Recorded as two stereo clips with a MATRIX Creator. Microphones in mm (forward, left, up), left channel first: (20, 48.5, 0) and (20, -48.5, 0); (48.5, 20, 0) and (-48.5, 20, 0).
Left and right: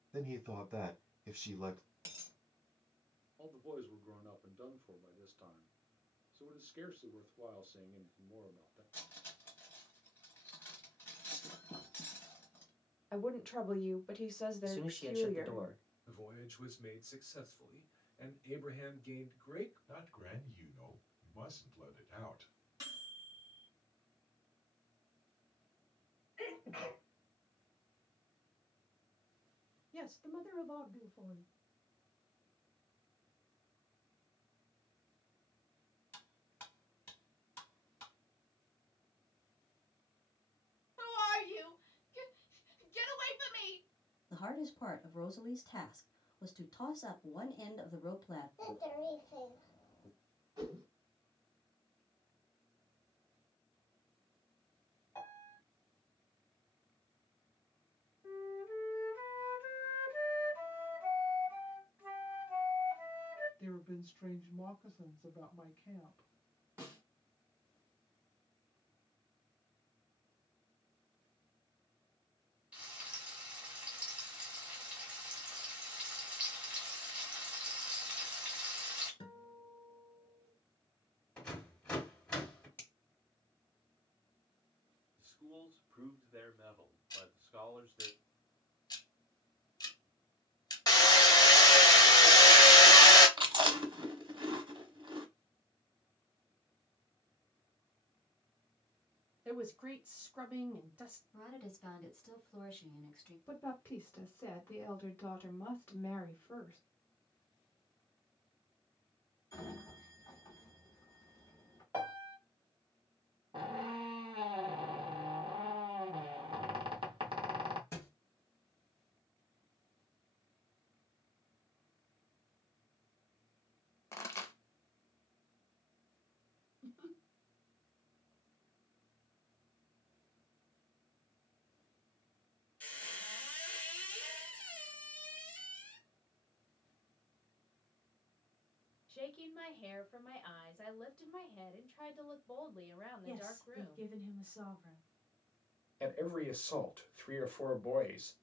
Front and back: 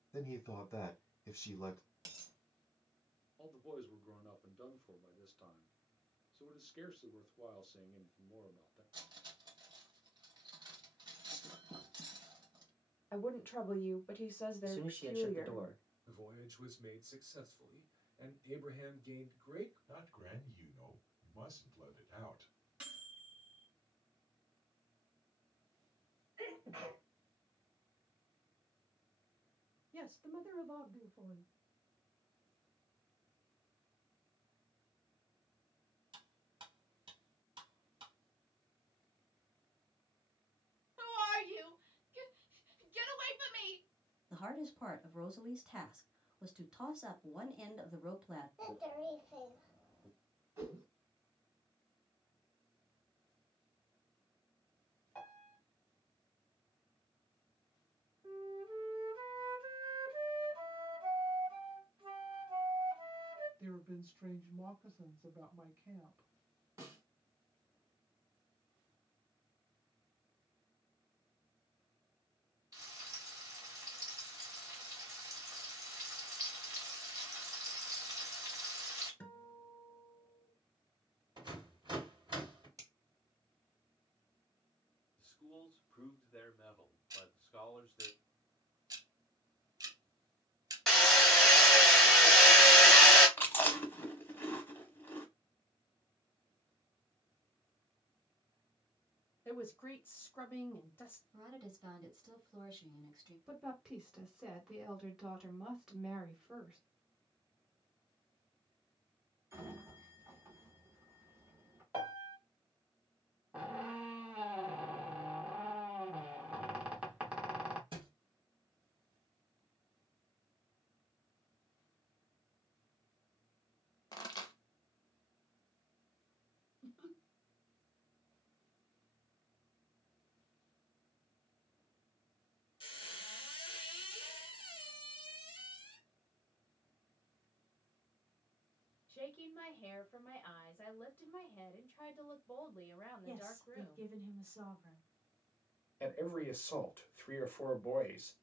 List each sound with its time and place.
0.1 s a man speaking: 25° right, 1.3 m
2.0 s a dropped coin: 145° right, 0.7 m
3.4 s a man speaking: 90° right, 0.9 m
8.9 s cutlery clinking: 155° left, 0.8 m
13.1 s a woman speaking: 15° left, 0.9 m
14.6 s a man speaking: straight behind, 0.9 m
16.1 s a man speaking: 160° left, 1.3 m
19.9 s a man speaking: 175° left, 1.9 m
22.8 s a microwave: 115° right, 1.2 m
26.4 s a sneeze: 175° right, 1.1 m
29.9 s a man speaking: 150° left, 0.9 m
36.1 s cutlery clinking: 160° left, 1.4 m
41.0 s a shout: 130° left, 1.1 m
44.3 s a woman speaking: 100° left, 1.3 m
48.6 s a child speaking: 100° left, 1.3 m
50.6 s a whoosh: 125° right, 1.3 m
55.1 s a piano: 75° left, 1.5 m
58.2 s a flute: 165° right, 1.2 m
63.6 s a woman speaking: 155° left, 1.3 m
66.8 s a snare drum: 145° right, 1.7 m
72.7 s frying: 165° right, 1.7 m
79.2 s a guitar: 75° left, 0.9 m
81.4 s a rattle: 170° left, 1.3 m
82.8 s a finger snap: 150° left, 1.5 m
85.2 s a man speaking: 55° right, 1.1 m
87.1 s ticking: 130° left, 0.6 m
90.9 s hammering: 80° left, 1.2 m
93.4 s chewing: 65° right, 0.8 m
99.5 s a woman speaking: 30° right, 1.3 m
101.3 s a woman speaking: 165° left, 1.9 m
103.5 s a woman speaking: 105° left, 1.2 m
109.5 s a sliding door: 130° left, 0.9 m
111.9 s a piano: 130° right, 1.3 m
113.5 s a squeak: 105° right, 0.6 m
117.9 s a thud: 155° left, 1.2 m
124.1 s a pop: 40° left, 0.6 m
126.8 s laughter: 120° right, 0.9 m
132.8 s a squeak: 15° left, 0.5 m
139.1 s a woman speaking: 30° left, 0.9 m
143.2 s a woman speaking: 150° right, 1.4 m
146.0 s a man speaking: 40° left, 0.9 m